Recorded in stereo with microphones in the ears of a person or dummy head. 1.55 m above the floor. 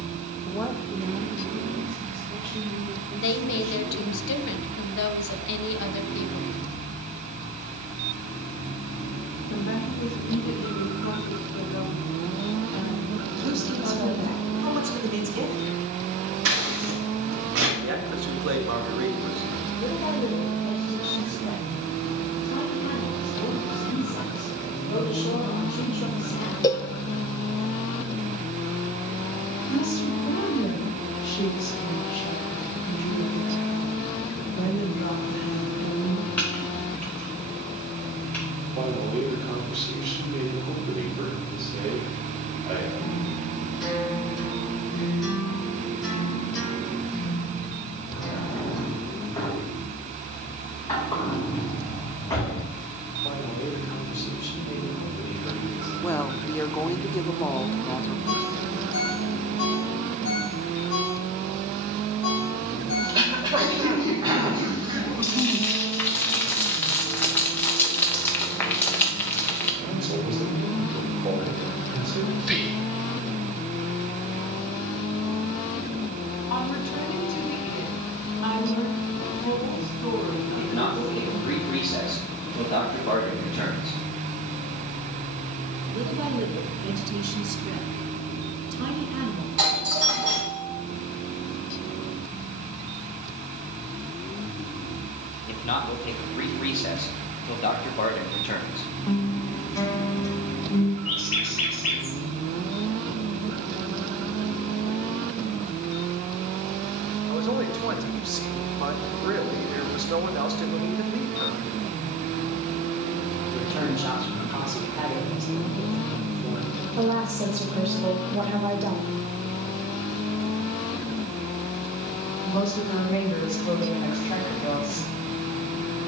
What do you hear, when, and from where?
0.5 s a woman speaking: 30° left (ahead or behind), 0.5 m; by 4.2 s 55° right (ahead or behind), 3 m
3.2 s a woman speaking: 65° left (ahead or behind), 1.0 m
9.5 s a woman speaking: 80° left, 0.7 m
13.3 s a woman speaking: 55° right (ahead or behind), 1.6 m
14.6 s a man speaking: 75° right (ahead or behind), 1.8 m
16.4 s scissors: 70° right (ahead or behind), 1.5 m
17.8 s a man speaking: 80° right, 1.1 m
19.8 s a woman speaking: 40° left (ahead or behind), 1.1 m
26.6 s a cowbell: 20° left (ahead or behind), 0.5 m
29.7 s a woman speaking: 55° left (ahead or behind), 3 m
36.4 s typing on a keyboard: 15° left (ahead or behind), 1.8 m
38.8 s a man speaking: 35° right (ahead or behind), 2.5 m
43.0 s a guitar: 5° left (ahead or behind), 2.5 m
48.1 s a drawer: 25° left (ahead or behind), 3 m
53.2 s a man speaking: 25° left (ahead or behind), 3.5 m
56.0 s a woman speaking: 10° left (ahead or behind), 0.5 m
58.3 s a ringtone: 60° left (ahead or behind), 1.6 m
63.0 s throat clearing: 25° right (ahead or behind), 1.2 m
65.2 s frying: 15° left (ahead or behind), 1.1 m
69.8 s a man speaking: 50° right (ahead or behind), 4 m
72.4 s whispering: 10° right (ahead or behind), 0.6 m
76.5 s a woman speaking: 85° left, 2 m
80.5 s a man speaking: 40° left (ahead or behind), 2.5 m
85.9 s a woman speaking: 55° right (ahead or behind), 2 m
89.6 s a doorbell: 50° right (ahead or behind), 2.5 m
95.5 s a man speaking: 45° left (ahead or behind), 1.2 m
99.1 s a guitar: 20° left (ahead or behind), 0.5 m
101.0 s a bird: 40° left (ahead or behind), 3 m
107.3 s a man speaking: 50° right (ahead or behind), 0.6 m
113.5 s a man speaking: 15° right (ahead or behind), 3 m
117.0 s a woman speaking: 30° right (ahead or behind), 1.1 m
122.4 s a woman speaking: 35° left (ahead or behind), 2.0 m